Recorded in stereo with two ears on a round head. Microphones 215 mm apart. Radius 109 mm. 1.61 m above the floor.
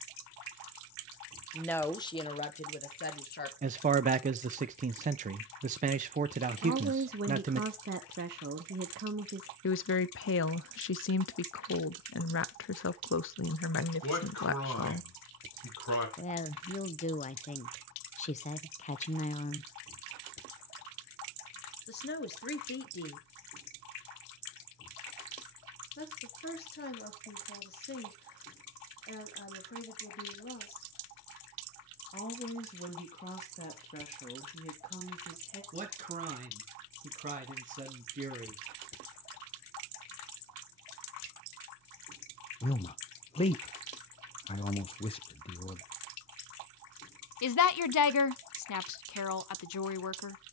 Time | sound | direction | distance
1.5 | a woman speaking | centre (ahead or behind) | 0.8 m
3.6 | a man speaking | 30° right (ahead or behind) | 0.5 m
6.6 | a woman speaking | 40° right (ahead or behind) | 0.8 m
9.6 | a woman speaking | 50° left (ahead or behind) | 0.6 m
14.0 | a man speaking | 85° left | 5 m
16.2 | a woman speaking | 30° left (ahead or behind) | 0.7 m
21.9 | a woman speaking | 45° left (ahead or behind) | 1.4 m
26.0 | a woman speaking | 45° left (ahead or behind) | 3 m
32.1 | a woman speaking | 30° left (ahead or behind) | 2.5 m
35.7 | a man speaking | 30° right (ahead or behind) | 1.9 m
42.6 | a man speaking | 25° left (ahead or behind) | 0.6 m
47.4 | a woman speaking | 80° left | 0.6 m